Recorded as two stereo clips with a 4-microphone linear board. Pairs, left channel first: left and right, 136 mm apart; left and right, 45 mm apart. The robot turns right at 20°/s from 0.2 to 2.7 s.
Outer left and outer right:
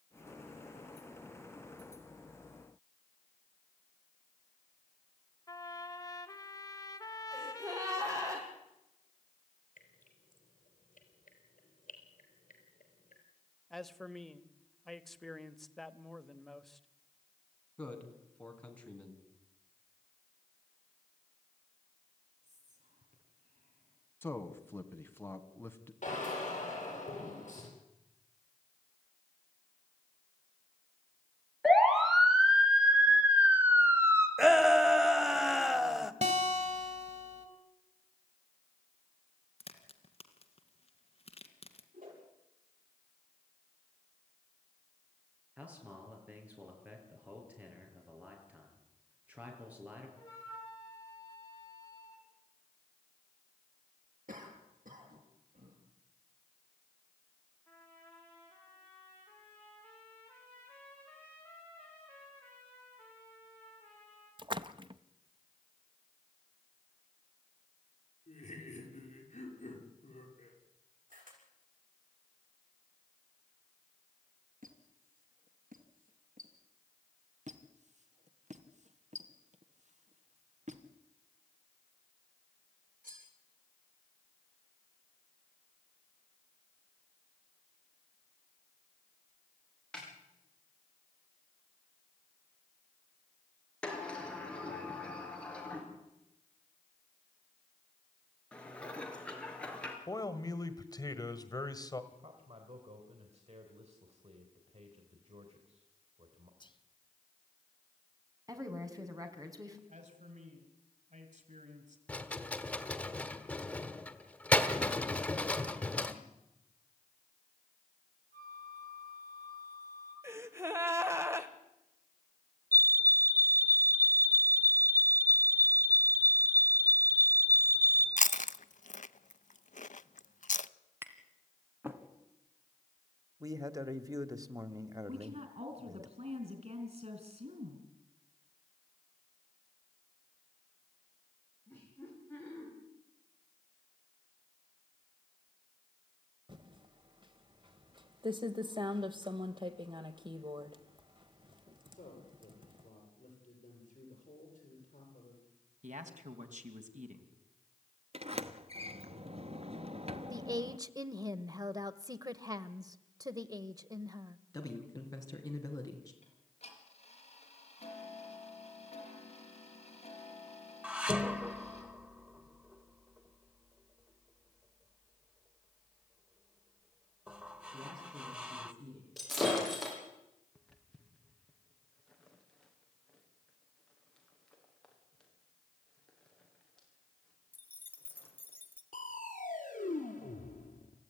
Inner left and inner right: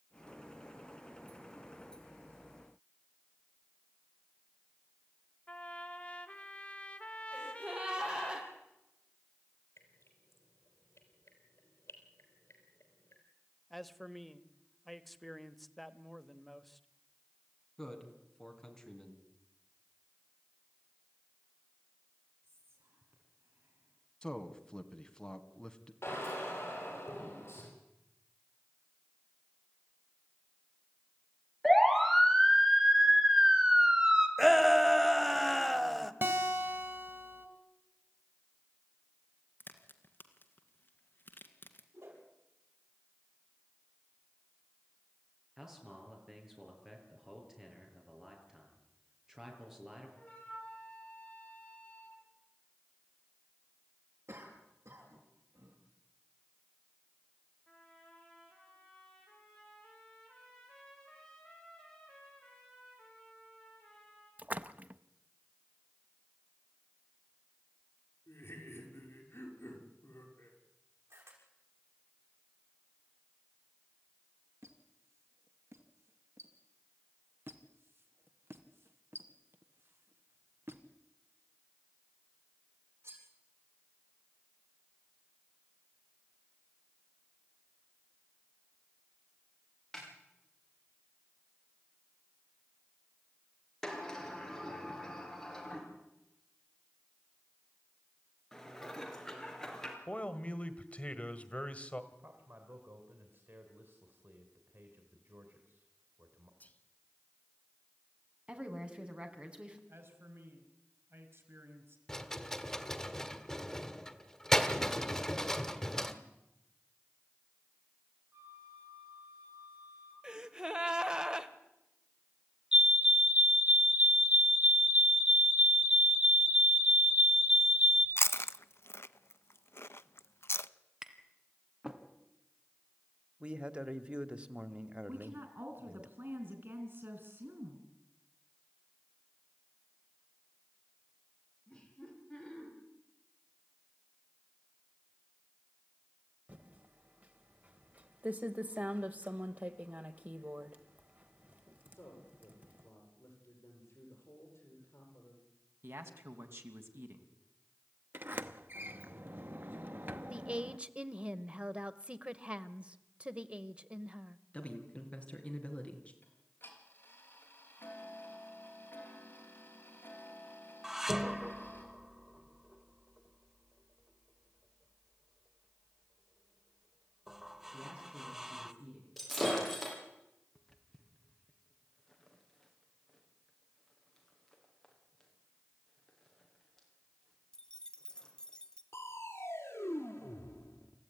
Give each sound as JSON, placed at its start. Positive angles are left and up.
{"t": 5.5, "sound": "a trumpet", "side_deg": 25, "distance_m": 1.7}
{"t": 7.3, "sound": "a gasp", "side_deg": -25, "distance_m": 5.0}
{"t": 9.8, "sound": "dripping", "side_deg": 75, "distance_m": 3.5}
{"t": 13.7, "sound": "a man speaking", "side_deg": 0, "distance_m": 1.0}
{"t": 17.8, "sound": "a man speaking", "side_deg": 10, "distance_m": 4.0}
{"t": 22.4, "sound": "whispering", "side_deg": -70, "distance_m": 7.5}
{"t": 24.2, "sound": "a man speaking", "side_deg": 15, "distance_m": 2.0}
{"t": 26.0, "sound": "a drill", "side_deg": 60, "distance_m": 10.0}
{"t": 31.6, "sound": "a siren", "side_deg": 0, "distance_m": 4.0}
{"t": 34.4, "sound": "a shout", "side_deg": -5, "distance_m": 1.8}
{"t": 36.2, "sound": "a guitar", "side_deg": -55, "distance_m": 2.5}
{"t": 39.6, "sound": "a crack", "side_deg": 45, "distance_m": 2.0}
{"t": 41.9, "sound": "a whoosh", "side_deg": -80, "distance_m": 8.0}
{"t": 45.6, "sound": "a man speaking", "side_deg": -10, "distance_m": 6.0}
{"t": 50.2, "sound": "a flute", "side_deg": 30, "distance_m": 8.0}
{"t": 54.3, "sound": "a cough", "side_deg": -80, "distance_m": 6.5}
{"t": 57.7, "sound": "a trumpet", "side_deg": 10, "distance_m": 7.5}
{"t": 64.4, "sound": "a splash", "side_deg": -35, "distance_m": 0.7}
{"t": 68.3, "sound": "laughter", "side_deg": 60, "distance_m": 7.0}
{"t": 71.1, "sound": "a camera shutter", "side_deg": -85, "distance_m": 6.5}
{"t": 74.6, "sound": "a squeak", "side_deg": -80, "distance_m": 2.5}
{"t": 77.5, "sound": "a squeak", "side_deg": -60, "distance_m": 1.7}
{"t": 83.0, "sound": "cutlery clinking", "side_deg": -85, "distance_m": 8.5}
{"t": 89.9, "sound": "a snare drum", "side_deg": 5, "distance_m": 9.5}
{"t": 93.8, "sound": "a sliding door", "side_deg": 10, "distance_m": 5.5}
{"t": 98.5, "sound": "dishes clattering", "side_deg": 10, "distance_m": 3.5}
{"t": 100.1, "sound": "a man speaking", "side_deg": 30, "distance_m": 1.7}
{"t": 102.1, "sound": "a man speaking", "side_deg": -50, "distance_m": 3.0}
{"t": 106.6, "sound": "whispering", "side_deg": 35, "distance_m": 2.5}
{"t": 108.5, "sound": "a woman speaking", "side_deg": -25, "distance_m": 3.5}
{"t": 109.9, "sound": "a man speaking", "side_deg": -65, "distance_m": 4.5}
{"t": 112.1, "sound": "a rattle", "side_deg": 10, "distance_m": 1.6}
{"t": 118.3, "sound": "a flute", "side_deg": -75, "distance_m": 6.0}
{"t": 120.2, "sound": "a gasp", "side_deg": -20, "distance_m": 1.4}
{"t": 122.7, "sound": "a fire alarm", "side_deg": -25, "distance_m": 2.0}
{"t": 128.2, "sound": "chewing", "side_deg": 65, "distance_m": 0.5}
{"t": 131.0, "sound": "tapping", "side_deg": -15, "distance_m": 1.9}
{"t": 133.4, "sound": "a man speaking", "side_deg": -25, "distance_m": 1.3}
{"t": 135.1, "sound": "a woman speaking", "side_deg": -55, "distance_m": 3.5}
{"t": 141.7, "sound": "laughter", "side_deg": 15, "distance_m": 9.0}
{"t": 146.5, "sound": "typing on a keyboard", "side_deg": -35, "distance_m": 1.5}
{"t": 151.9, "sound": "a man speaking", "side_deg": 60, "distance_m": 9.0}
{"t": 155.8, "sound": "a man speaking", "side_deg": -65, "distance_m": 2.5}
{"t": 158.1, "sound": "a sliding door", "side_deg": -50, "distance_m": 1.0}
{"t": 160.3, "sound": "a woman speaking", "side_deg": -25, "distance_m": 0.9}
{"t": 164.5, "sound": "a man speaking", "side_deg": 25, "distance_m": 4.0}
{"t": 166.2, "sound": "ticking", "side_deg": 50, "distance_m": 4.0}
{"t": 170.8, "sound": "dishes clattering", "side_deg": -10, "distance_m": 1.1}
{"t": 177.7, "sound": "a man speaking", "side_deg": -35, "distance_m": 9.5}
{"t": 179.2, "sound": "breaking glass", "side_deg": 0, "distance_m": 7.0}
{"t": 180.6, "sound": "footsteps", "side_deg": 5, "distance_m": 3.0}
{"t": 187.5, "sound": "keys jangling", "side_deg": 15, "distance_m": 1.6}
{"t": 188.9, "sound": "crushing", "side_deg": 75, "distance_m": 2.5}